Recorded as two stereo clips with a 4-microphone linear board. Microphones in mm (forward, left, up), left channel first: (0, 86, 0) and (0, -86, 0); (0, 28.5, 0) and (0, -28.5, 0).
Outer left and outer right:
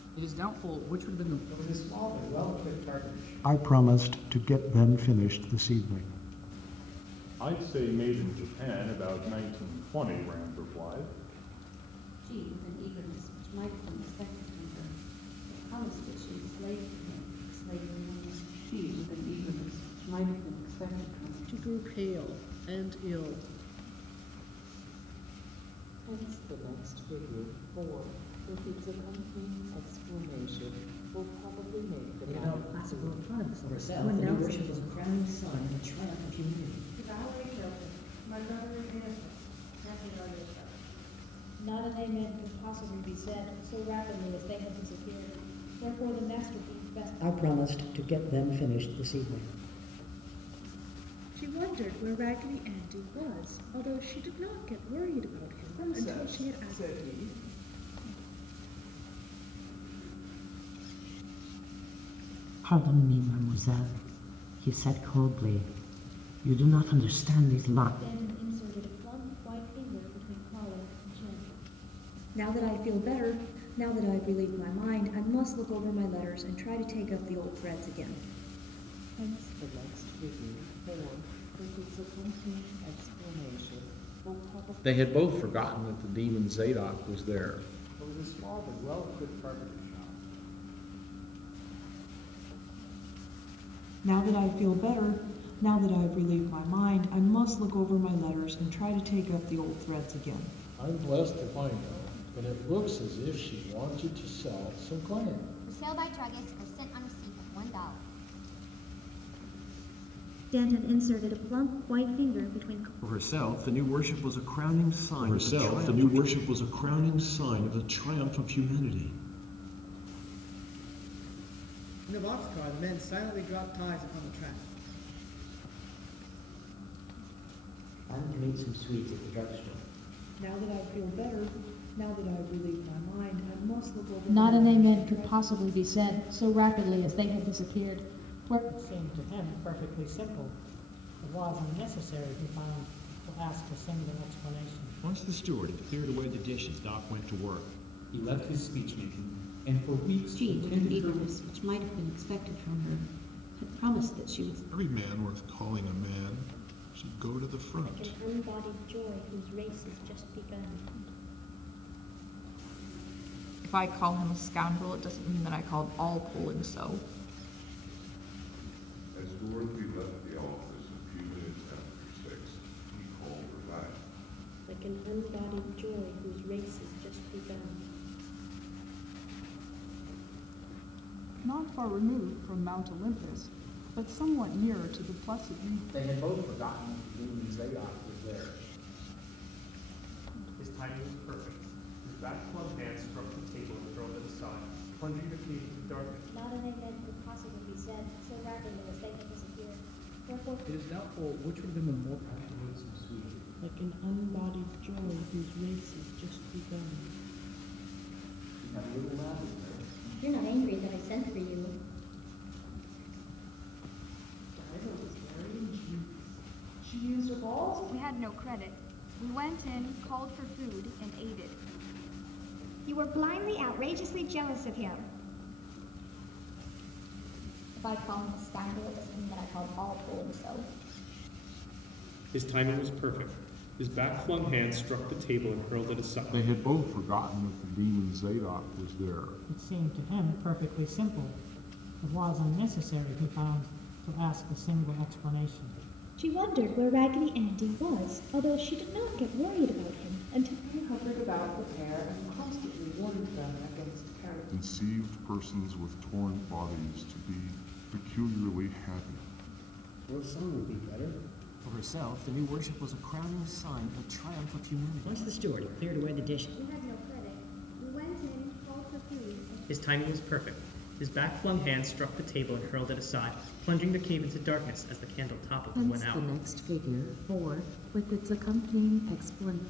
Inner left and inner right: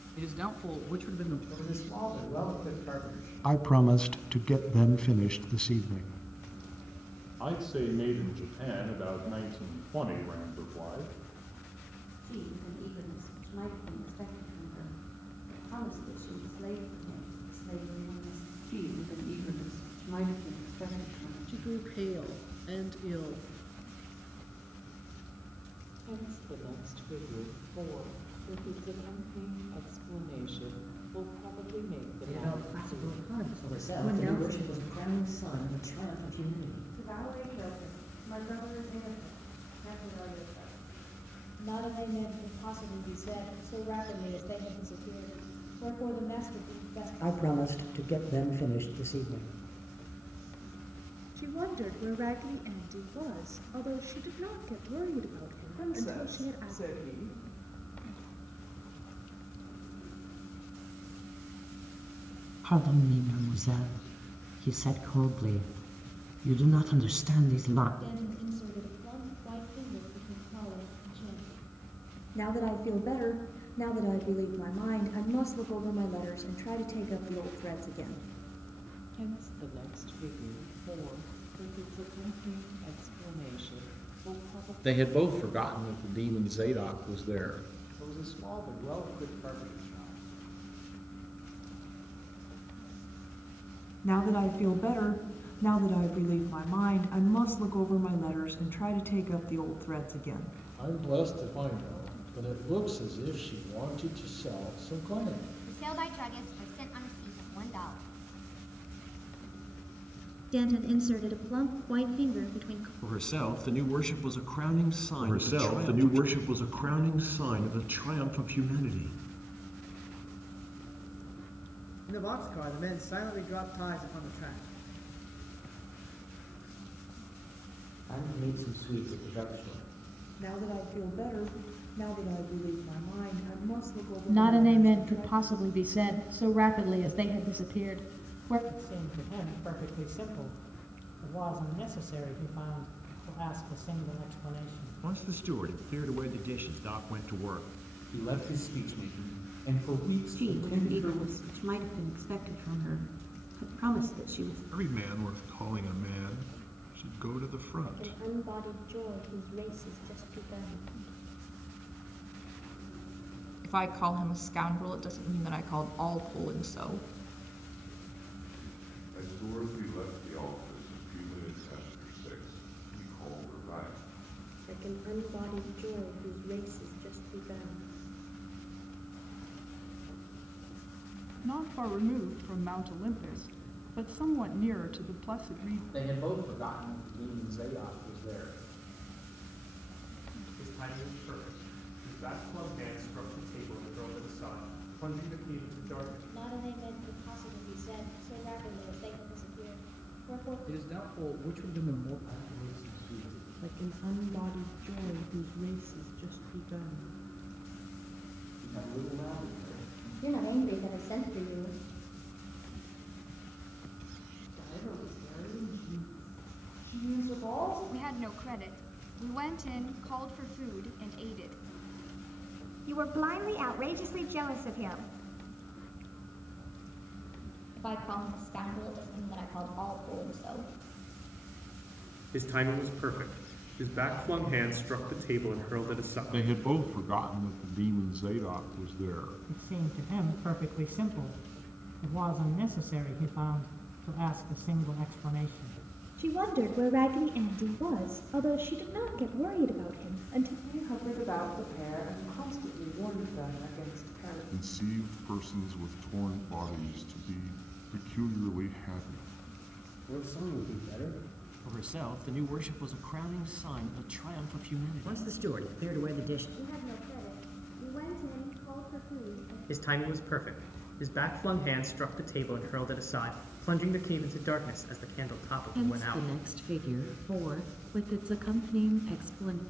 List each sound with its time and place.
0.2 s a man speaking: 30° right (ahead or behind), 1.3 m; by 1.4 s 35° left (ahead or behind), 1.7 m
1.5 s a man speaking: 50° left (ahead or behind), 8.5 m
3.4 s a man speaking: 15° left (ahead or behind), 1.0 m
7.4 s a man speaking: 10° right (ahead or behind), 5.5 m
12.2 s a woman speaking: 35° left (ahead or behind), 9 m
18.7 s a woman speaking: 25° left (ahead or behind), 7 m
21.5 s a woman speaking: centre (ahead or behind), 2.0 m
26.1 s a woman speaking: 20° right (ahead or behind), 5.5 m
32.2 s a man speaking: 20° right (ahead or behind), 2.5 m
33.6 s a man speaking: 70° left (ahead or behind), 5 m
37.0 s a woman speaking: 65° left (ahead or behind), 7 m
41.6 s a woman speaking: 50° left (ahead or behind), 4.5 m
47.2 s a man speaking: 50° left (ahead or behind), 3.5 m
51.4 s a woman speaking: 65° right (ahead or behind), 2 m
55.8 s a woman speaking: 50° left (ahead or behind), 7 m
62.6 s a woman speaking: 10° right (ahead or behind), 1.3 m
68.0 s a woman speaking: 10° left (ahead or behind), 6.5 m
72.3 s a woman speaking: 65° left (ahead or behind), 3 m
79.2 s a woman speaking: 15° right (ahead or behind), 4.5 m
84.8 s a man speaking: centre (ahead or behind), 2.5 m
88.0 s a man speaking: 15° left (ahead or behind), 5 m
94.0 s a woman speaking: 40° left (ahead or behind), 2 m
100.8 s a man speaking: centre (ahead or behind), 6 m
105.7 s a woman speaking: 25° left (ahead or behind), 1.4 m
110.5 s a woman speaking: 15° right (ahead or behind), 2.5 m
113.0 s a man speaking: 10° left (ahead or behind), 1.8 m
115.2 s a man speaking: 35° right (ahead or behind), 2.5 m
122.1 s a man speaking: 55° left (ahead or behind), 2.5 m
128.1 s a man speaking: 45° left (ahead or behind), 6.5 m
130.4 s a woman speaking: 50° left (ahead or behind), 3.5 m
134.3 s a woman speaking: 30° right (ahead or behind), 1.2 m
138.7 s a man speaking: 35° left (ahead or behind), 5 m
145.0 s a man speaking: 40° right (ahead or behind), 1.6 m
148.1 s a man speaking: 70° left (ahead or behind), 4.5 m
150.3 s a woman speaking: 40° right (ahead or behind), 2.5 m
154.7 s a man speaking: 35° right (ahead or behind), 1.3 m
157.8 s a woman speaking: 55° right (ahead or behind), 4 m
163.6 s a woman speaking: 5° left (ahead or behind), 1.5 m
169.1 s a man speaking: 80° left, 7.5 m
174.7 s a woman speaking: 40° right (ahead or behind), 3 m
181.4 s a woman speaking: 25° right (ahead or behind), 1.3 m
185.9 s a man speaking: 20° left (ahead or behind), 9 m
190.6 s a man speaking: 20° left (ahead or behind), 8 m
196.3 s a woman speaking: 15° left (ahead or behind), 5.5 m
200.7 s a man speaking: centre (ahead or behind), 2.5 m
202.3 s a man speaking: 60° left (ahead or behind), 7 m
203.6 s a woman speaking: 35° right (ahead or behind), 2 m
208.6 s a man speaking: 10° left (ahead or behind), 8 m
210.2 s a woman speaking: 75° left (ahead or behind), 5.5 m
214.6 s a woman speaking: 45° left (ahead or behind), 6.5 m
217.9 s a woman speaking: 10° right (ahead or behind), 1.2 m
222.9 s a woman speaking: 40° right (ahead or behind), 1.8 m
227.8 s a woman speaking: 20° left (ahead or behind), 5 m
232.3 s a man speaking: 40° right (ahead or behind), 3 m
236.3 s a man speaking: 25° right (ahead or behind), 1.1 m
239.5 s a man speaking: 35° right (ahead or behind), 1.4 m
246.2 s a woman speaking: 40° right (ahead or behind), 2.5 m
250.6 s a woman speaking: 50° left (ahead or behind), 8 m
254.5 s a man speaking: 5° left (ahead or behind), 1.3 m
260.1 s a man speaking: 45° left (ahead or behind), 4 m
261.6 s a man speaking: 20° right (ahead or behind), 1.3 m
265.1 s a man speaking: 50° right (ahead or behind), 2 m
266.6 s a woman speaking: 60° left (ahead or behind), 2 m
269.7 s a man speaking: 60° left (ahead or behind), 2 m
275.8 s a woman speaking: 20° right (ahead or behind), 1.9 m